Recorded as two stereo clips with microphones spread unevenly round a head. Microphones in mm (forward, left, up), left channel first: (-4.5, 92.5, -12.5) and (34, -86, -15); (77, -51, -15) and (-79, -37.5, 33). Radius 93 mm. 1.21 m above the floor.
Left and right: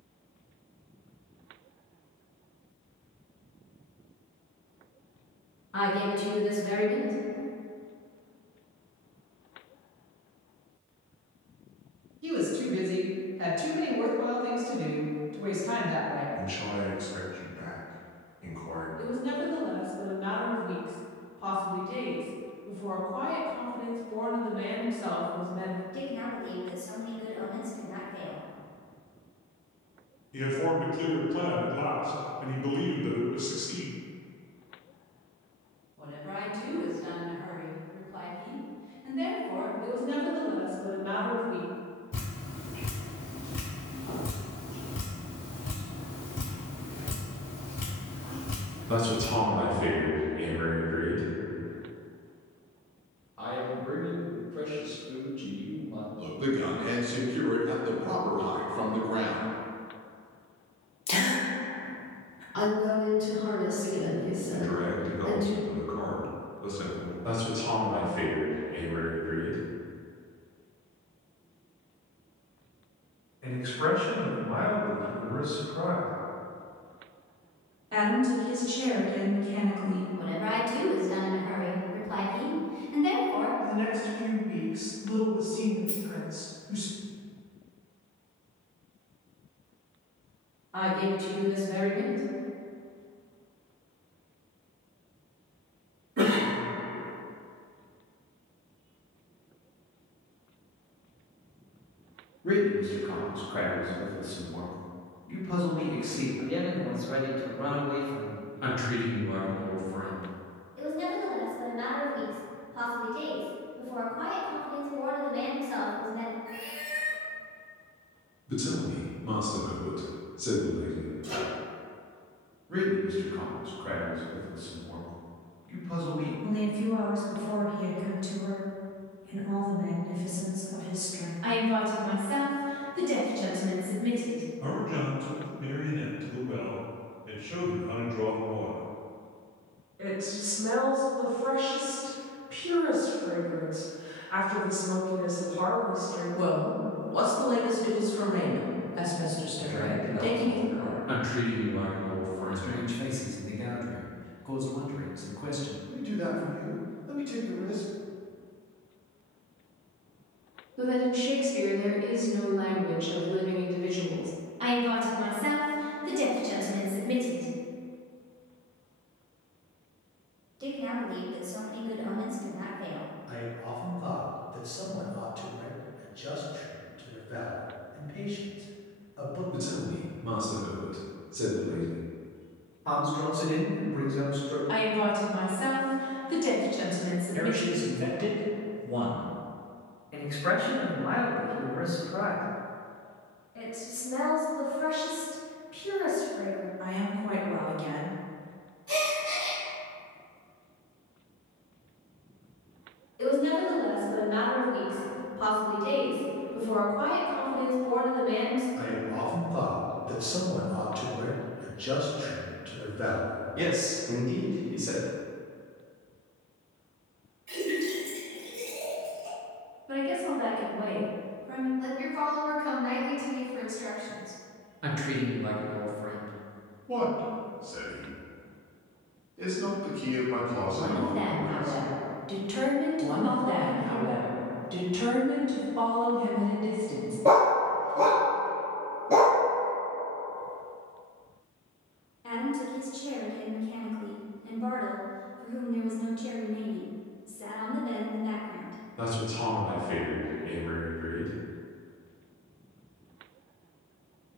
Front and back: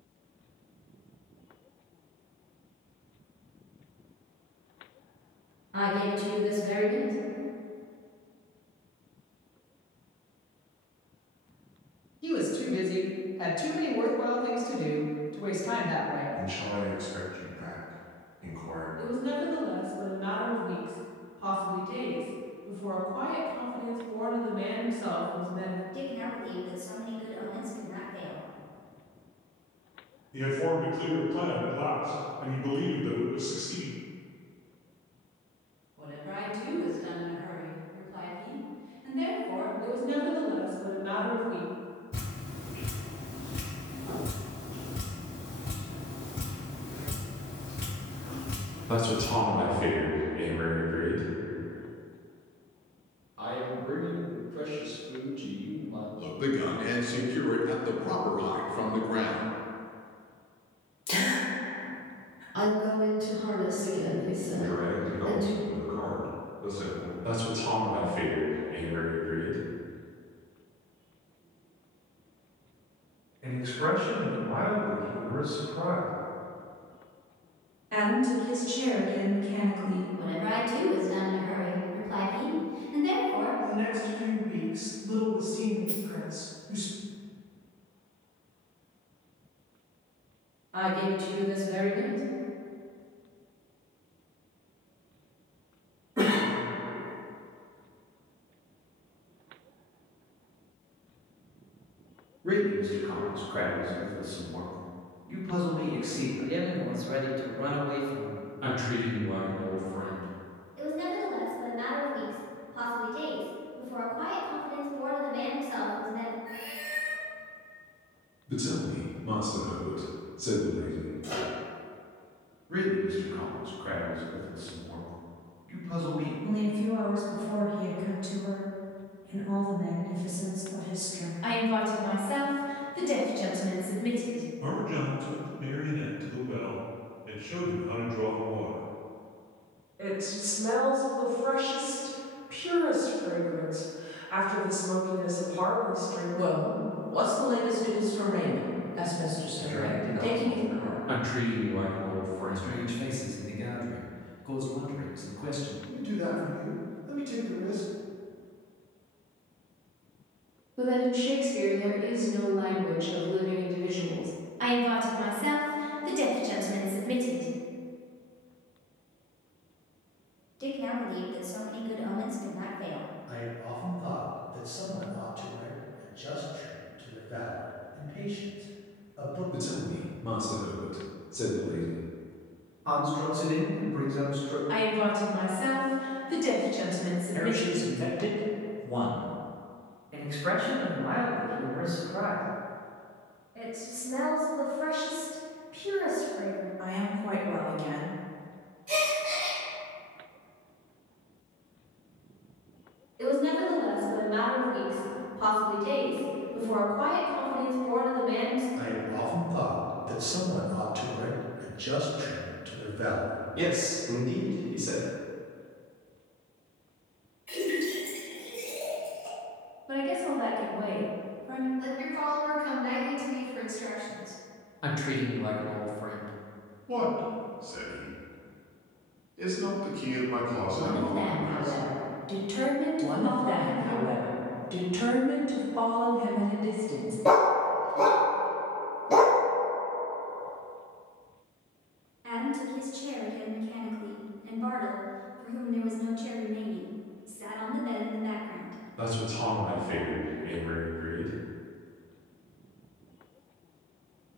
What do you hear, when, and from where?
5.7 s a woman speaking: 120° left, 1.5 m
12.2 s a woman speaking: 60° right, 0.8 m
16.3 s a man speaking: 155° left, 1.0 m
19.0 s a woman speaking: 165° left, 1.0 m
25.9 s a woman speaking: 50° left, 0.6 m
30.3 s a man speaking: 60° left, 0.7 m
36.0 s a woman speaking: 155° right, 1.5 m
39.8 s a woman speaking: 155° right, 1.4 m
42.1 s dripping: 120° left, 1.4 m
48.9 s a man speaking: 80° right, 1.2 m
53.4 s a man speaking: 175° right, 1.2 m
56.2 s a man speaking: 20° right, 0.5 m
61.1 s a gasp: 65° left, 0.5 m
62.5 s a woman speaking: 120° left, 1.3 m
64.5 s a man speaking: 90° left, 0.7 m
67.2 s a man speaking: 150° right, 1.3 m
73.4 s a man speaking: 130° left, 1.3 m
77.9 s a woman speaking: 145° right, 1.3 m
80.2 s a woman speaking: 120° left, 1.4 m
83.6 s a woman speaking: 150° right, 1.5 m
85.9 s a rattle: 150° left, 1.0 m
90.7 s a woman speaking: 155° right, 1.1 m
96.2 s a cough: 105° right, 0.8 m
102.4 s a man speaking: 110° left, 0.8 m
106.4 s a man speaking: 175° right, 0.5 m
108.6 s a man speaking: 120° left, 0.7 m
110.8 s a woman speaking: 155° right, 1.6 m
116.5 s a cat meowing: 140° right, 1.4 m
118.5 s a man speaking: 115° left, 1.1 m
121.2 s a microwave: 115° right, 1.1 m
122.7 s a man speaking: 165° right, 1.2 m
126.4 s a woman speaking: 105° left, 1.2 m
131.4 s a woman speaking: 55° right, 0.7 m
134.6 s a man speaking: 155° right, 1.5 m
140.0 s a woman speaking: 110° right, 1.1 m
146.3 s a woman speaking: 135° left, 0.8 m
149.6 s a man speaking: 160° left, 1.1 m
151.1 s a man speaking: 135° left, 1.0 m
152.6 s a man speaking: 25° left, 0.7 m
155.9 s a man speaking: 135° right, 0.7 m
160.8 s a woman speaking: 100° right, 0.7 m
164.6 s a woman speaking: 135° right, 0.8 m
170.6 s a woman speaking: 20° right, 0.6 m
173.3 s a man speaking: 70° left, 0.9 m
179.5 s a man speaking: 70° right, 0.5 m
182.8 s a man speaking: 140° left, 1.1 m
184.7 s a woman speaking: 40° left, 0.9 m
187.3 s a man speaking: 55° right, 0.7 m
190.1 s a man speaking: 140° left, 0.7 m
193.6 s a woman speaking: 95° left, 1.0 m
196.8 s a woman speaking: 105° right, 0.7 m
198.9 s a gasp: 145° right, 1.4 m
203.2 s a woman speaking: 130° left, 1.3 m
208.8 s a man speaking: 160° right, 0.7 m
213.6 s a man speaking: 145° right, 1.2 m
217.5 s a splash: 115° right, 1.1 m
219.9 s a woman speaking: 110° right, 0.8 m
221.8 s a woman speaking: 150° right, 1.6 m
224.8 s a man speaking: 50° right, 0.5 m
226.9 s a man speaking: 155° right, 0.9 m
230.7 s a woman speaking: 5° left, 0.6 m
233.0 s a woman speaking: 90° right, 0.5 m
237.2 s a dog barking: 135° right, 0.6 m
242.2 s a woman speaking: 160° left, 0.9 m
249.0 s a man speaking: 150° left, 1.1 m